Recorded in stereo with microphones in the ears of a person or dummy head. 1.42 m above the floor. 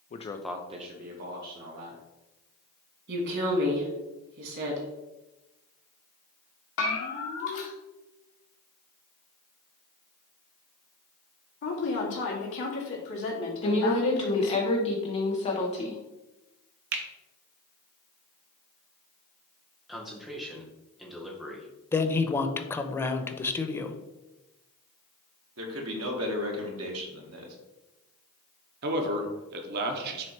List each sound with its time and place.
0.1 s a man speaking: 40° left (ahead or behind), 0.8 m; by 2.0 s 70° right (ahead or behind), 2.5 m
3.1 s a woman speaking: 70° right (ahead or behind), 2.5 m
6.8 s a bell: 80° left, 1.7 m
11.6 s a woman speaking: 65° left (ahead or behind), 2 m
13.6 s a woman speaking: 35° left (ahead or behind), 1.2 m
16.9 s a finger snap: 65° right (ahead or behind), 0.7 m
19.9 s a man speaking: 5° right (ahead or behind), 1.1 m
21.9 s a man speaking: 15° left (ahead or behind), 0.7 m
25.6 s a man speaking: 85° right, 1.5 m
28.8 s a man speaking: 55° right (ahead or behind), 0.8 m